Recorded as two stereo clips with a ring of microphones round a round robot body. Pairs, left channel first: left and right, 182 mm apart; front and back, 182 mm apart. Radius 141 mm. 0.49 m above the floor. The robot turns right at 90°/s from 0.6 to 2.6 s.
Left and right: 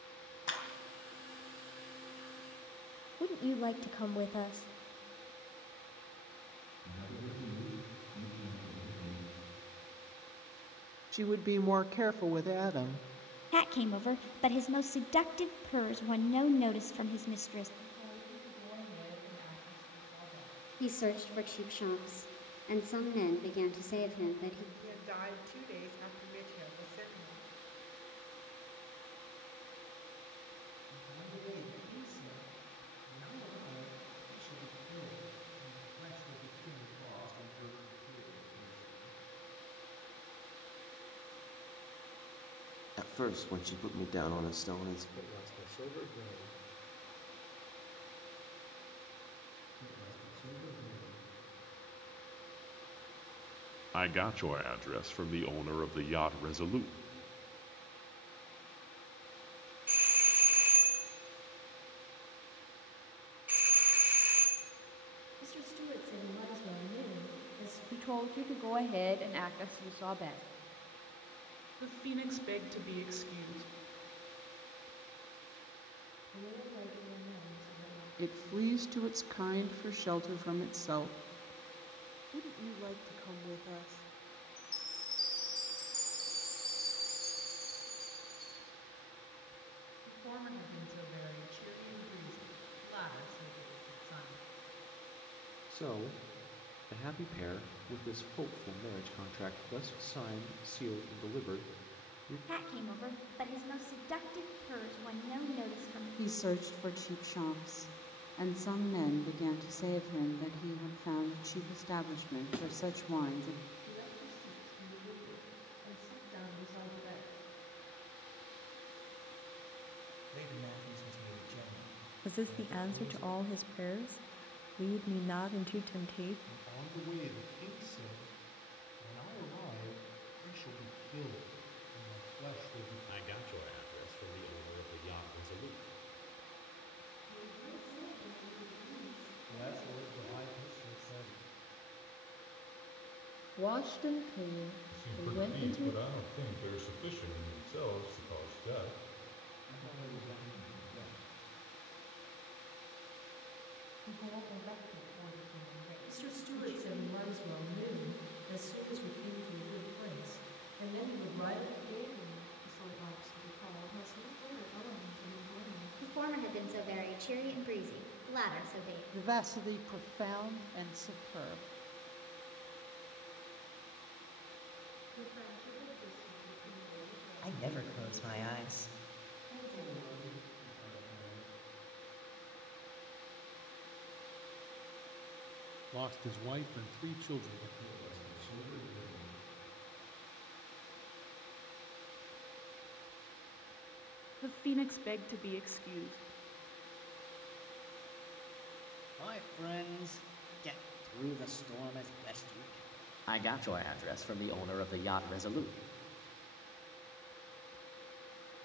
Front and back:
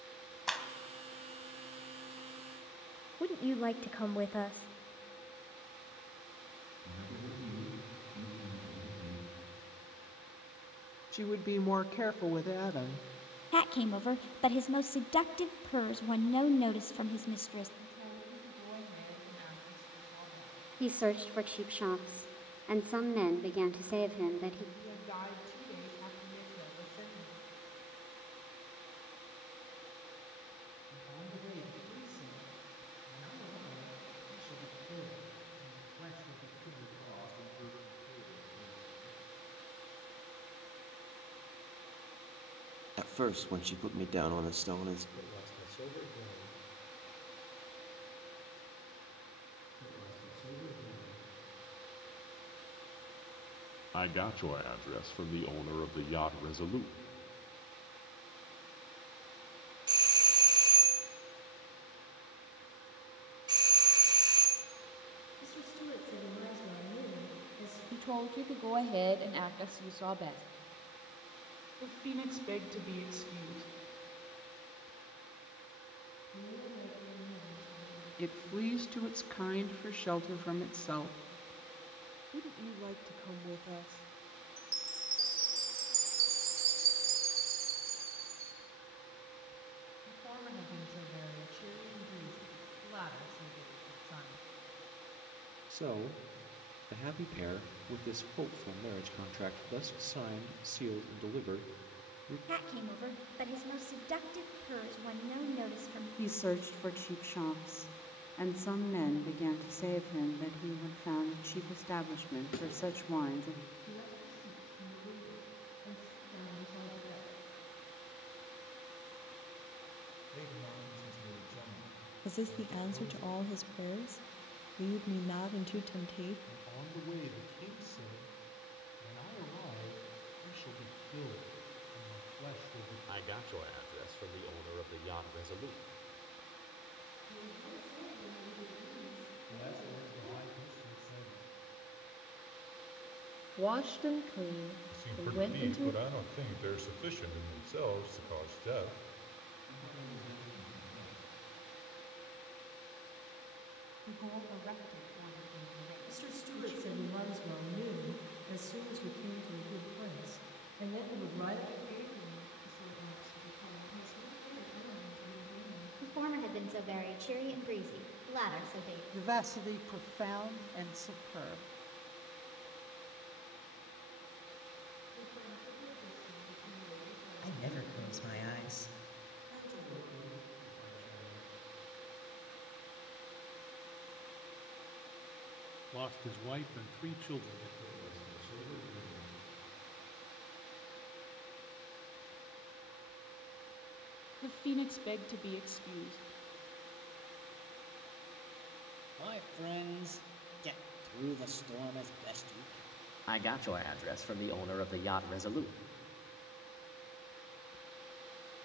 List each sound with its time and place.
0.5 s a clap: 90° left, 3 m; by 0.7 s 95° left, 3 m
3.2 s a woman speaking: 70° left, 0.7 m
6.8 s a man speaking: 150° right, 7 m
11.1 s a woman speaking: 45° right, 0.7 m
13.5 s a woman speaking: 50° left, 0.9 m
17.8 s a woman speaking: 155° right, 3.5 m
20.8 s a woman speaking: 100° left, 1.0 m
24.8 s a woman speaking: 60° right, 2.5 m
30.9 s a man speaking: 105° right, 5.5 m
36.6 s a man speaking: 50° right, 5.5 m
43.0 s a man speaking: 145° left, 0.9 m
45.1 s a man speaking: 20° left, 1.8 m
49.8 s a man speaking: 100° right, 7 m
53.9 s a man speaking: 5° right, 0.7 m
59.9 s a doorbell: 155° right, 1.2 m
65.4 s a woman speaking: 40° right, 6.5 m
67.9 s a woman speaking: 160° right, 1.0 m
71.8 s a woman speaking: 110° right, 1.8 m
76.3 s a woman speaking: 45° right, 3.5 m
78.2 s a woman speaking: 70° right, 0.9 m
82.3 s a woman speaking: 155° right, 0.7 m
84.6 s a chime: straight behind, 4 m
90.1 s a woman speaking: 105° right, 3 m
95.7 s a man speaking: 170° left, 1.0 m
102.5 s a woman speaking: 175° right, 1.8 m
106.2 s a woman speaking: 55° left, 1.3 m
112.5 s a thud: 5° right, 3 m
113.9 s a woman speaking: 55° right, 3.5 m
120.3 s a man speaking: 75° right, 2.5 m
122.2 s a woman speaking: 15° left, 0.8 m
126.5 s a man speaking: 40° left, 1.9 m
133.1 s a man speaking: 120° left, 1.3 m
137.3 s a woman speaking: 135° right, 8 m
139.5 s a man speaking: 20° left, 2.5 m
143.6 s a woman speaking: 110° left, 1.2 m
144.9 s a man speaking: 150° left, 1.8 m
149.7 s a man speaking: 150° right, 6.5 m
154.1 s a woman speaking: 155° right, 3.5 m
156.1 s a woman speaking: 130° right, 3.5 m
161.8 s a woman speaking: 20° left, 2.5 m
166.0 s a woman speaking: 130° right, 1.5 m
169.1 s a man speaking: 130° right, 0.8 m
175.1 s a woman speaking: 70° right, 7 m
177.4 s a man speaking: 10° left, 3 m
179.5 s a man speaking: 170° right, 6 m
185.9 s a man speaking: 70° right, 0.9 m
187.8 s a man speaking: 105° right, 7 m
194.4 s a woman speaking: 20° left, 0.8 m
199.2 s a man speaking: 170° left, 1.1 m
203.3 s a man speaking: 45° left, 1.2 m